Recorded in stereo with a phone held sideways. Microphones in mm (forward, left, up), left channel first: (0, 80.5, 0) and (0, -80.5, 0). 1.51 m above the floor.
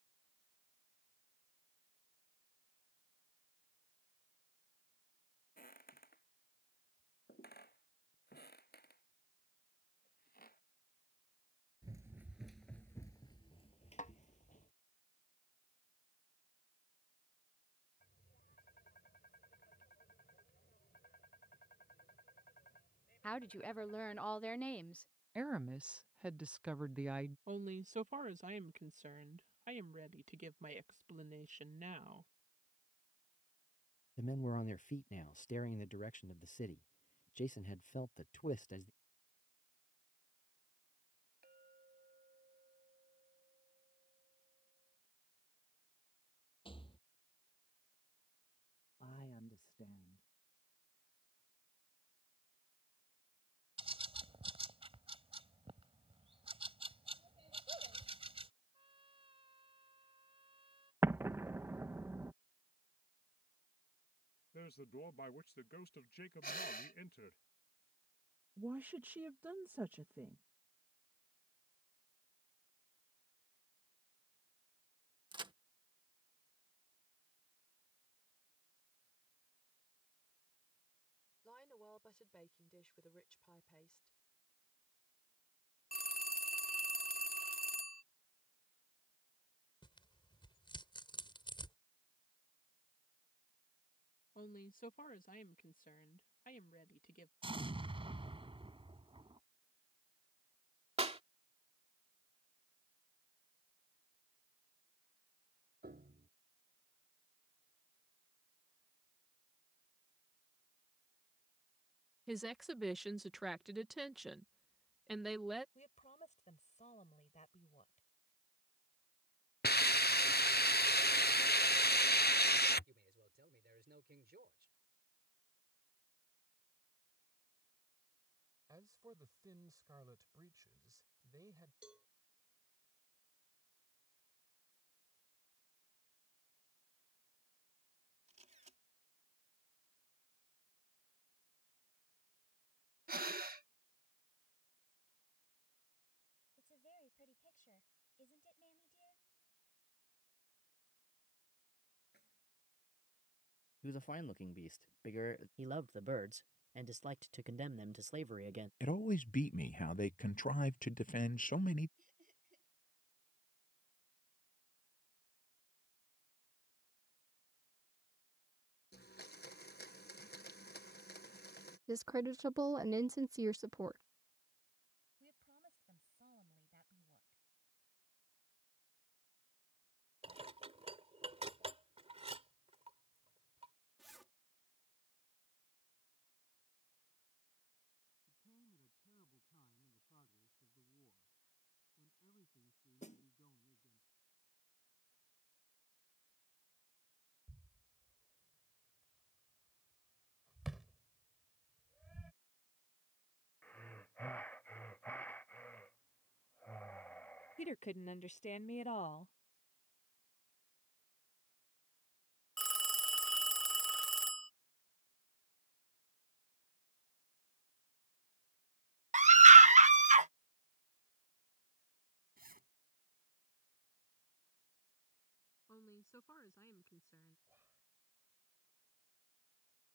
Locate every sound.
5.6 s footsteps: 65° left (ahead or behind)
11.8 s running footsteps: 25° right (ahead or behind); by 14.7 s 55° left (ahead or behind)
14.0 s a snare drum: 50° left (ahead or behind)
18.0 s tapping: 70° left (ahead or behind)
23.2 s a woman speaking: 10° left (ahead or behind)
25.4 s a woman speaking: 5° right (ahead or behind)
27.5 s a woman speaking: 50° right (ahead or behind)
34.2 s a man speaking: 50° left (ahead or behind)
41.4 s a clink: 80° right
46.6 s a rattle: 35° left (ahead or behind)
49.0 s a man speaking: 55° left (ahead or behind)
53.8 s a bird: 35° right (ahead or behind)
58.7 s a trumpet: 35° right (ahead or behind)
61.0 s an explosion: 15° right (ahead or behind)
64.5 s a man speaking: 80° left
66.4 s breathing: 70° left (ahead or behind)
68.6 s a woman speaking: 10° right (ahead or behind)
75.3 s a crack: 30° right (ahead or behind)
81.4 s a woman speaking: 5° left (ahead or behind)
85.9 s a phone ringing: 65° left (ahead or behind)
89.8 s tearing paper: 30° left (ahead or behind)
94.3 s a woman speaking: 60° left (ahead or behind)
97.4 s an explosion: 35° right (ahead or behind)
101.0 s a clap: 40° right (ahead or behind)
105.8 s a piano: 70° right (ahead or behind)
112.3 s a woman speaking: centre (ahead or behind)
115.8 s a woman speaking: 50° left (ahead or behind)
119.6 s a hiss: 80° left
122.9 s a man speaking: 90° right
128.7 s a man speaking: 20° right (ahead or behind)
131.8 s a cowbell: 5° right (ahead or behind)
138.3 s a camera shutter: 45° right (ahead or behind)
143.1 s breathing: 65° right (ahead or behind)
146.6 s a woman speaking: 55° left (ahead or behind)
152.1 s keys jangling: 90° left
153.8 s a man speaking: 55° left (ahead or behind)
155.6 s a man speaking: 45° right (ahead or behind)
158.8 s a man speaking: 55° left (ahead or behind)
162.0 s laughter: 55° right (ahead or behind)
168.9 s a blender: 85° left
171.9 s a woman speaking: 20° right (ahead or behind)
175.2 s a woman speaking: 85° right
180.2 s dishes clattering: 40° right (ahead or behind)
184.0 s a zipper: centre (ahead or behind)
188.3 s a man speaking: 35° left (ahead or behind)
193.0 s a snare drum: 45° left (ahead or behind)
197.5 s a thud: centre (ahead or behind)
203.6 s breathing: 10° left (ahead or behind)
207.6 s a woman speaking: 45° left (ahead or behind)
212.6 s a phone ringing: centre (ahead or behind)
219.1 s a scream: 45° right (ahead or behind)
222.4 s a zipper: 65° right (ahead or behind)
225.7 s a woman speaking: 15° left (ahead or behind)
227.5 s whispering: 15° right (ahead or behind)